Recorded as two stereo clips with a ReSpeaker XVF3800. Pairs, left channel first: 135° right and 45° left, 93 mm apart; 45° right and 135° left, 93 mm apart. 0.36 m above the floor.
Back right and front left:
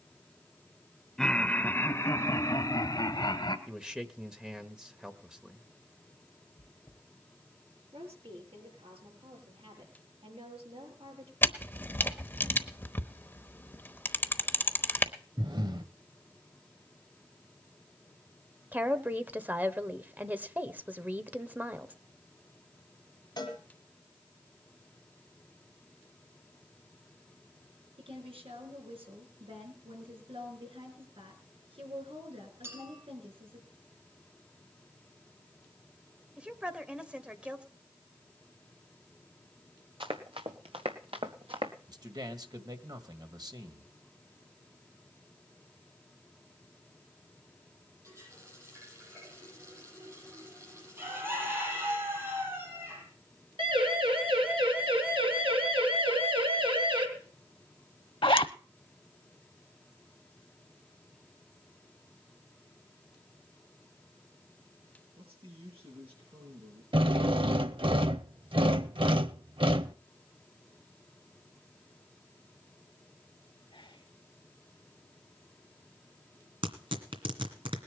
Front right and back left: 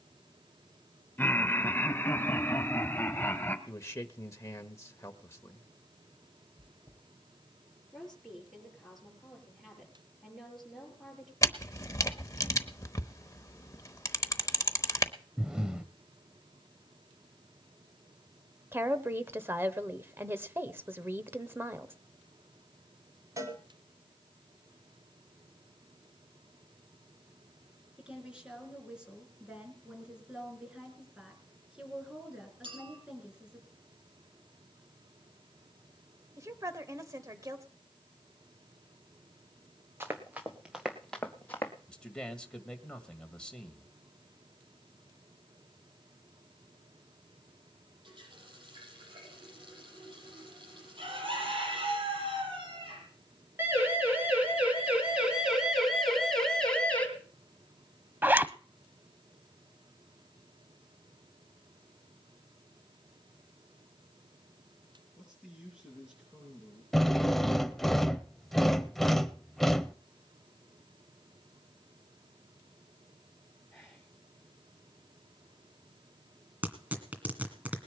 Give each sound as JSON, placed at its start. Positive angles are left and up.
{"t": 1.2, "sound": "laughter", "azimuth_deg": -60, "distance_m": 0.9}
{"t": 3.7, "sound": "a man speaking", "azimuth_deg": -30, "distance_m": 1.1}
{"t": 6.6, "sound": "chewing", "azimuth_deg": 160, "distance_m": 4.0}
{"t": 7.9, "sound": "a woman speaking", "azimuth_deg": 40, "distance_m": 7.0}
{"t": 11.4, "sound": "a camera shutter", "azimuth_deg": -75, "distance_m": 0.9}
{"t": 15.4, "sound": "breathing", "azimuth_deg": 55, "distance_m": 1.2}
{"t": 18.7, "sound": "a woman speaking", "azimuth_deg": 100, "distance_m": 1.0}
{"t": 23.4, "sound": "a cowbell", "azimuth_deg": -175, "distance_m": 2.5}
{"t": 28.0, "sound": "a woman speaking", "azimuth_deg": 55, "distance_m": 4.5}
{"t": 32.6, "sound": "a clink", "azimuth_deg": 110, "distance_m": 5.5}
{"t": 36.4, "sound": "a woman speaking", "azimuth_deg": 115, "distance_m": 1.5}
{"t": 40.0, "sound": "running footsteps", "azimuth_deg": 70, "distance_m": 2.5}
{"t": 41.9, "sound": "a man speaking", "azimuth_deg": 30, "distance_m": 2.0}
{"t": 48.0, "sound": "a running tap", "azimuth_deg": 105, "distance_m": 8.0}
{"t": 51.0, "sound": "a bird", "azimuth_deg": 110, "distance_m": 9.5}
{"t": 53.6, "sound": "a siren", "azimuth_deg": 70, "distance_m": 5.5}
{"t": 58.2, "sound": "a zipper", "azimuth_deg": -155, "distance_m": 0.5}
{"t": 65.2, "sound": "a man speaking", "azimuth_deg": 55, "distance_m": 7.0}
{"t": 66.9, "sound": "a drill", "azimuth_deg": 40, "distance_m": 0.5}
{"t": 73.7, "sound": "whispering", "azimuth_deg": -130, "distance_m": 1.9}
{"t": 76.6, "sound": "tearing paper", "azimuth_deg": 60, "distance_m": 2.0}